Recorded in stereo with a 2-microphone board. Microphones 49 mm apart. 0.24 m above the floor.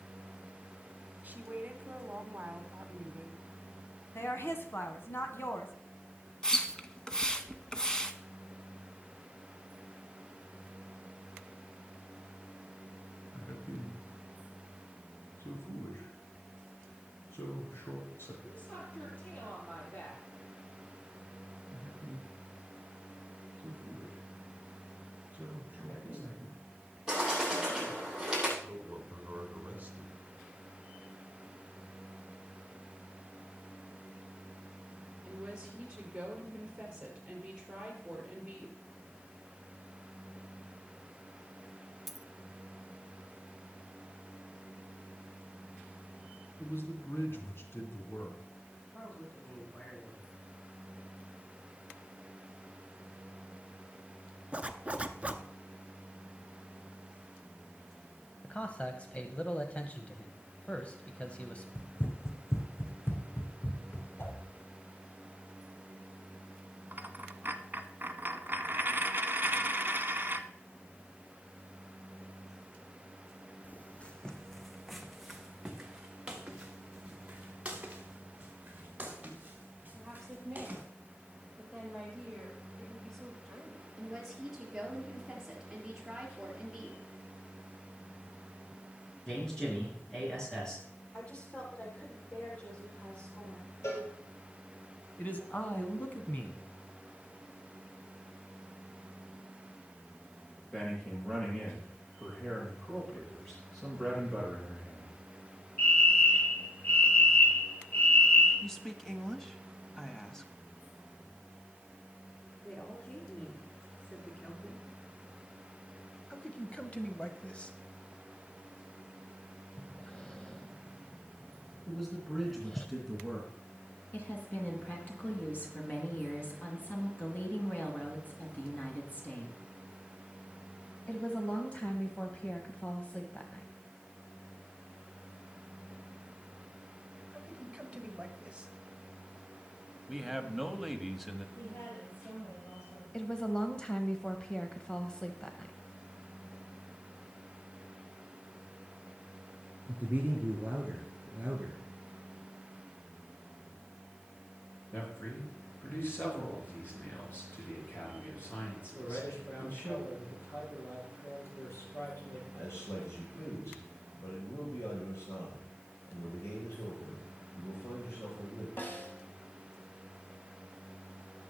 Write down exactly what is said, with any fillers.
She waited for a long while without moving. They are his flowers, not yours. I have been so foolish, so short-sighted. You sucked your tail on my back. I have been so foolish, so short-sighted. Was he to go and confess it, and be tried for it, and be... It was the bridge which did the work. Probably the little wireless. The Cossacks paid little attention to him, first because he was James Jimmy, A S S. I just felt that I couldn't bear Josie Pye's scorn. It is I, look at me. Fanny came running in, her hair in curl papers, some bread and butter in her hand. You speak English? I asked. They all hate me, said the Celtic. How could you come to me like this? It was the bridge which did the work. It has been in practical use for many years on some of the leading railroads of the United States. It was a long time before Pierre could fall asleep that night. How could you come to me like this? We have no ladies in the... We had it somewhere also. It was a long time before Pierre could fall asleep that night. But the beating grew louder, louder. Jeffrey produced several of these nails to the Academy of Sciences. The reddish-brown shoulder, the tiger-like curls were scribed to the... As slight as you please, but it will be on your side. And when the game is over, you will find yourself a witness.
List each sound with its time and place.
1.2 s a woman speaking: 35° right (ahead or behind), 1.3 m
4.2 s a woman speaking: 55° left (ahead or behind), 1.6 m
6.4 s a splash: 15° left (ahead or behind), 0.8 m
13.3 s a man speaking: 60° left (ahead or behind), 4 m
18.4 s a woman speaking: 30° left (ahead or behind), 6 m
21.7 s a man speaking: 25° right (ahead or behind), 5 m
25.8 s a man speaking: 65° left (ahead or behind), 6.5 m
27.1 s a bird: 10° right (ahead or behind), 7 m
28.6 s a man speaking: 30° right (ahead or behind), 2.5 m
35.2 s a woman speaking: 20° right (ahead or behind), 4.5 m
42.1 s a dropped coin: 10° right (ahead or behind), 0.8 m
46.6 s a man speaking: 55° left (ahead or behind), 2.5 m
48.9 s a man speaking: 45° left (ahead or behind), 8.5 m
54.5 s a zipper: 25° right (ahead or behind), 0.7 m
58.4 s a man speaking: 25° left (ahead or behind), 1.0 m
61.8 s running footsteps: 30° left (ahead or behind), 1.1 m; by 64.1 s 40° left (ahead or behind), 2.5 m
64.2 s a whoosh: 60° left (ahead or behind), 5.5 m
66.9 s a dropped coin: 40° right (ahead or behind), 0.8 m
73.6 s footsteps: 40° left (ahead or behind), 0.8 m; by 80.8 s 30° right (ahead or behind), 4.5 m
79.9 s a woman speaking: 10° left (ahead or behind), 9 m
84.0 s a woman speaking: 10° right (ahead or behind), 5 m
89.3 s a man speaking: 15° left (ahead or behind), 4 m
91.1 s a woman speaking: 30° left (ahead or behind), 6.5 m
93.8 s a cowbell: 70° left (ahead or behind), 5 m
95.2 s a man speaking: 35° left (ahead or behind), 1.8 m
100.7 s a man speaking: 10° left (ahead or behind), 7 m
105.8 s a fire alarm: 40° left (ahead or behind), 4.5 m
108.6 s a woman speaking: 10° left (ahead or behind), 1.2 m
112.6 s a woman speaking: 25° left (ahead or behind), 3.5 m
116.3 s a man speaking: 25° left (ahead or behind), 1.0 m
119.8 s breathing: 20° left (ahead or behind), 0.8 m
121.9 s a man speaking: centre (ahead or behind), 2.5 m
124.1 s a woman speaking: 40° left (ahead or behind), 3 m
131.1 s a woman speaking: 30° left (ahead or behind), 1.2 m
137.3 s a man speaking: 25° right (ahead or behind), 1.5 m
140.1 s a man speaking: 5° right (ahead or behind), 1.1 m
141.6 s a woman speaking: 70° left (ahead or behind), 6 m
143.1 s a woman speaking: 20° left (ahead or behind), 1.0 m
149.9 s a man speaking: 35° right (ahead or behind), 4 m
154.9 s a man speaking: 50° left (ahead or behind), 5 m
158.9 s a man speaking: 65° left (ahead or behind), 5 m
162.5 s a man speaking: 65° left (ahead or behind), 7 m
168.8 s a snare drum: 40° left (ahead or behind), 1.8 m